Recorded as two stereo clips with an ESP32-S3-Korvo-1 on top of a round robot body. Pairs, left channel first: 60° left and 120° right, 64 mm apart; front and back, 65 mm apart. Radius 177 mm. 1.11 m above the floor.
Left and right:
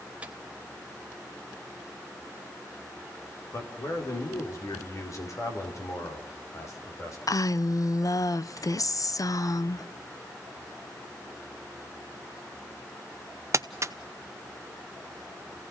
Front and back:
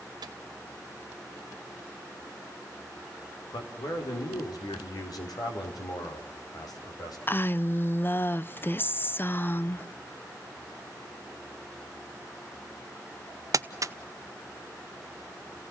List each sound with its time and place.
0.2 s a microwave: 170° left, 1.0 m
3.5 s a man speaking: 20° left, 4 m
7.3 s a woman speaking: 50° left, 0.9 m
13.5 s crumpling: 160° right, 1.0 m